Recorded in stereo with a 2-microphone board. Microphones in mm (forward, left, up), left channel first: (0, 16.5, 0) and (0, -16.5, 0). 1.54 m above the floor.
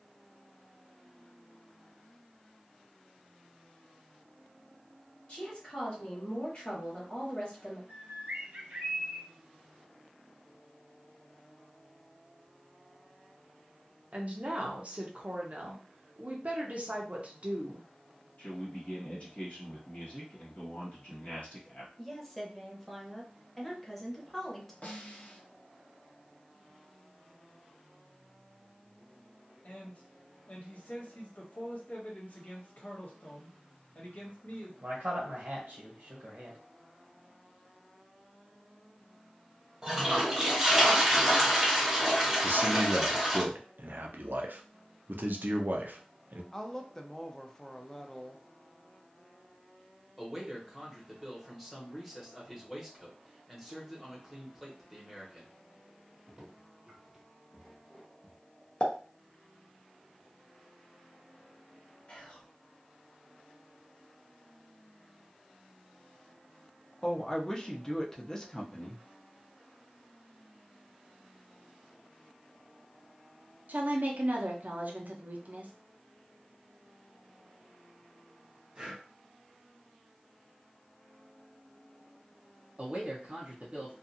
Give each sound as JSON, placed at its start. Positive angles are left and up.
{"t": 5.3, "sound": "a woman speaking", "side_deg": 40, "distance_m": 1.2}
{"t": 7.9, "sound": "a bird", "side_deg": -70, "distance_m": 0.9}
{"t": 14.1, "sound": "a woman speaking", "side_deg": -45, "distance_m": 0.7}
{"t": 18.4, "sound": "a man speaking", "side_deg": 60, "distance_m": 1.5}
{"t": 22.0, "sound": "a woman speaking", "side_deg": 0, "distance_m": 0.9}
{"t": 24.8, "sound": "a snare drum", "side_deg": 50, "distance_m": 0.9}
{"t": 29.6, "sound": "a man speaking", "side_deg": 60, "distance_m": 1.0}
{"t": 34.8, "sound": "a man speaking", "side_deg": -70, "distance_m": 1.1}
{"t": 39.8, "sound": "a toilet flushing", "side_deg": -15, "distance_m": 1.3}
{"t": 42.4, "sound": "a man speaking", "side_deg": -80, "distance_m": 0.6}
{"t": 46.5, "sound": "a woman speaking", "side_deg": 15, "distance_m": 0.5}
{"t": 50.2, "sound": "a man speaking", "side_deg": 0, "distance_m": 1.2}
{"t": 56.3, "sound": "footsteps", "side_deg": -10, "distance_m": 1.6}
{"t": 58.8, "sound": "a pop", "side_deg": 25, "distance_m": 0.7}
{"t": 62.1, "sound": "whispering", "side_deg": 30, "distance_m": 1.1}
{"t": 67.0, "sound": "a man speaking", "side_deg": 20, "distance_m": 0.7}
{"t": 73.7, "sound": "a woman speaking", "side_deg": -65, "distance_m": 0.7}
{"t": 78.8, "sound": "breathing", "side_deg": -25, "distance_m": 0.9}
{"t": 82.8, "sound": "a man speaking", "side_deg": -30, "distance_m": 0.6}